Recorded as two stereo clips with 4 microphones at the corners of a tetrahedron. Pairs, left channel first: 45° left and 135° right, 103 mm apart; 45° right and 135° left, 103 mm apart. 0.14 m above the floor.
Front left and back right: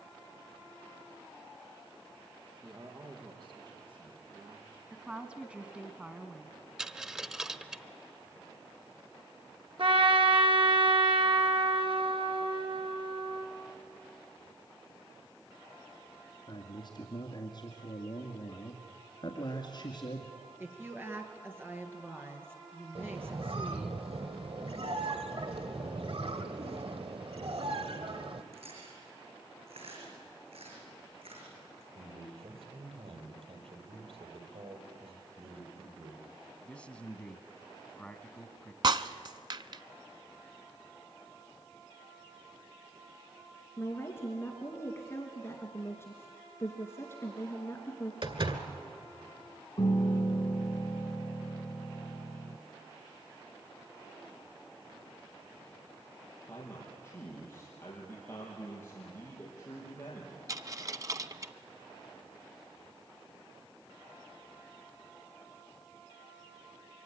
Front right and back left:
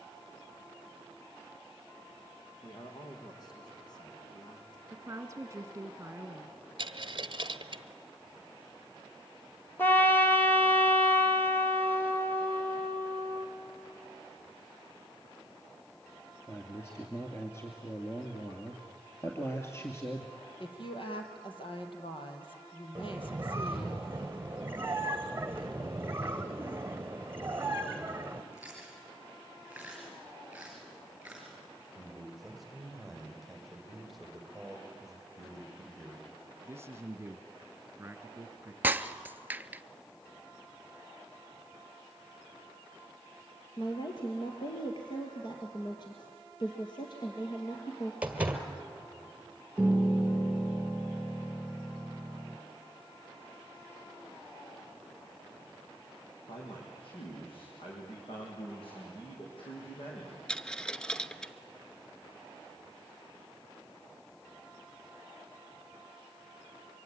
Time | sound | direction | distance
2.6 | a man speaking | 90° right | 5 m
4.9 | a woman speaking | 155° left | 1.7 m
6.8 | a dropped coin | 145° left | 0.8 m
9.8 | a trumpet | 115° right | 1.8 m
16.5 | a man speaking | 15° left | 2 m
20.6 | a woman speaking | 70° right | 3 m
22.9 | a squeak | 155° right | 2.0 m
28.5 | chewing | 150° right | 7.5 m
31.9 | a man speaking | 135° right | 5.5 m
36.6 | a man speaking | 110° left | 1.6 m
38.8 | breaking glass | 160° right | 0.7 m
43.8 | a woman speaking | 15° right | 2.5 m
48.2 | a door slam | 150° right | 2 m
49.8 | a piano | 55° left | 2.5 m
56.5 | a man speaking | 20° right | 5 m
60.5 | a dropped coin | 120° right | 0.8 m